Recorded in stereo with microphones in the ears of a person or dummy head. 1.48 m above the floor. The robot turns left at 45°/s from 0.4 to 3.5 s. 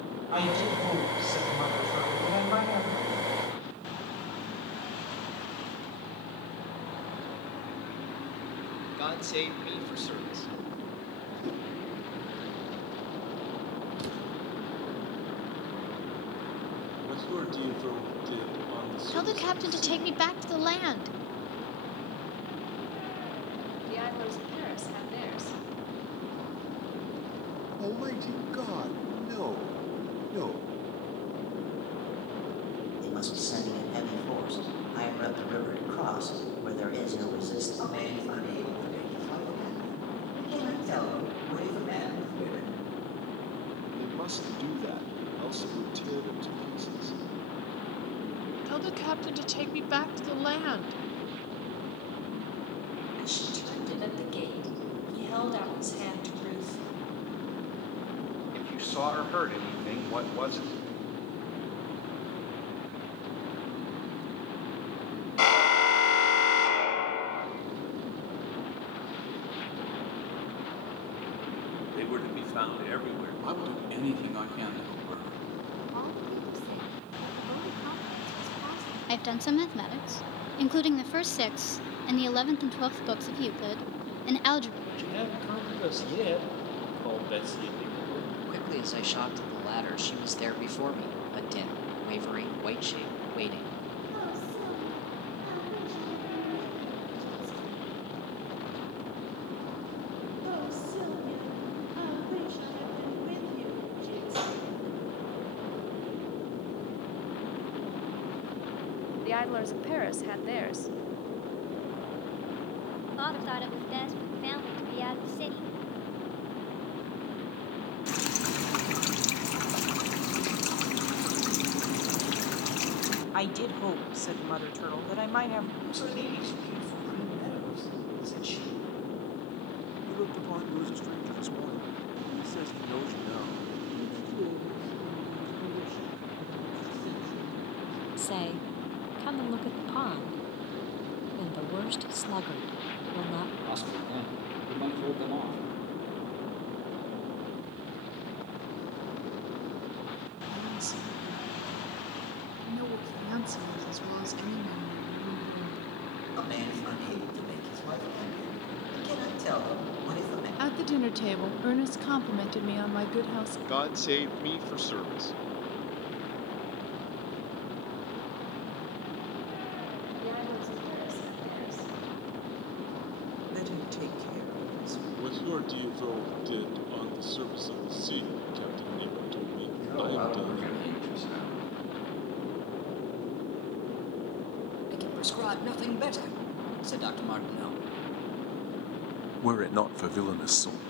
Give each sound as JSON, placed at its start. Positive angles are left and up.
{"t": 0.3, "sound": "a woman speaking", "azimuth_deg": -150, "distance_m": 7.5}
{"t": 9.0, "sound": "a man speaking", "side_deg": 55, "distance_m": 2.5}
{"t": 11.4, "sound": "a whoosh", "side_deg": -60, "distance_m": 4.5}
{"t": 14.0, "sound": "a thud", "side_deg": -65, "distance_m": 2.5}
{"t": 17.0, "sound": "a man speaking", "side_deg": -25, "distance_m": 3.5}
{"t": 19.1, "sound": "a woman speaking", "side_deg": 70, "distance_m": 0.8}
{"t": 23.9, "sound": "a woman speaking", "side_deg": 55, "distance_m": 3.5}
{"t": 27.8, "sound": "a man speaking", "side_deg": -20, "distance_m": 1.3}
{"t": 33.0, "sound": "a man speaking", "side_deg": 65, "distance_m": 7.5}
{"t": 37.8, "sound": "a man speaking", "side_deg": 55, "distance_m": 10.0}
{"t": 44.0, "sound": "a man speaking", "side_deg": -25, "distance_m": 1.5}
{"t": 48.7, "sound": "a woman speaking", "side_deg": 80, "distance_m": 1.0}
{"t": 53.2, "sound": "a woman speaking", "side_deg": 65, "distance_m": 6.5}
{"t": 58.5, "sound": "a man speaking", "side_deg": 15, "distance_m": 3.0}
{"t": 65.4, "sound": "a car horn", "side_deg": 75, "distance_m": 4.0}
{"t": 71.9, "sound": "a man speaking", "side_deg": 60, "distance_m": 3.0}
{"t": 73.4, "sound": "a man speaking", "side_deg": -25, "distance_m": 3.5}
{"t": 75.9, "sound": "a woman speaking", "side_deg": -80, "distance_m": 0.9}
{"t": 79.1, "sound": "a woman speaking", "side_deg": 30, "distance_m": 0.7}
{"t": 84.8, "sound": "a man speaking", "side_deg": 40, "distance_m": 2.5}
{"t": 88.5, "sound": "a man speaking", "side_deg": 70, "distance_m": 2.5}
{"t": 94.1, "sound": "a woman speaking", "side_deg": -55, "distance_m": 4.0}
{"t": 100.4, "sound": "a woman speaking", "side_deg": -40, "distance_m": 3.5}
{"t": 104.3, "sound": "a gunshot", "side_deg": -25, "distance_m": 1.9}
{"t": 109.2, "sound": "a woman speaking", "side_deg": 45, "distance_m": 0.6}
{"t": 113.2, "sound": "a woman speaking", "side_deg": 10, "distance_m": 1.0}
{"t": 118.1, "sound": "dripping", "side_deg": 65, "distance_m": 0.6}
{"t": 123.3, "sound": "a woman speaking", "side_deg": 55, "distance_m": 1.3}
{"t": 125.8, "sound": "a man speaking", "side_deg": 60, "distance_m": 8.5}
{"t": 130.1, "sound": "a man speaking", "side_deg": 70, "distance_m": 0.6}
{"t": 133.9, "sound": "a woman speaking", "side_deg": -45, "distance_m": 1.7}
{"t": 138.2, "sound": "a woman speaking", "side_deg": 30, "distance_m": 0.7}
{"t": 143.7, "sound": "a man speaking", "side_deg": -35, "distance_m": 3.5}
{"t": 150.5, "sound": "a woman speaking", "side_deg": -80, "distance_m": 1.9}
{"t": 156.4, "sound": "a man speaking", "side_deg": 85, "distance_m": 8.0}
{"t": 160.6, "sound": "a woman speaking", "side_deg": 60, "distance_m": 0.7}
{"t": 163.7, "sound": "a man speaking", "side_deg": 15, "distance_m": 0.5}
{"t": 170.2, "sound": "a woman speaking", "side_deg": -45, "distance_m": 4.5}
{"t": 173.5, "sound": "a woman speaking", "side_deg": -60, "distance_m": 2.5}
{"t": 175.2, "sound": "a man speaking", "side_deg": -30, "distance_m": 1.3}
{"t": 179.7, "sound": "a man speaking", "side_deg": 55, "distance_m": 8.5}
{"t": 184.9, "sound": "a man speaking", "side_deg": 80, "distance_m": 2.0}
{"t": 189.4, "sound": "a man speaking", "side_deg": 65, "distance_m": 0.6}